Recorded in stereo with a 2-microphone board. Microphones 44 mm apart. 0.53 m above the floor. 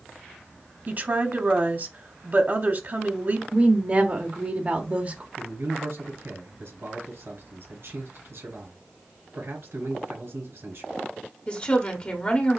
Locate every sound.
0.9 s a woman speaking: 45° right (ahead or behind), 1.0 m
3.5 s a woman speaking: 35° right (ahead or behind), 1.3 m
5.4 s a man speaking: 70° right (ahead or behind), 3 m
11.5 s a woman speaking: 30° left (ahead or behind), 1.1 m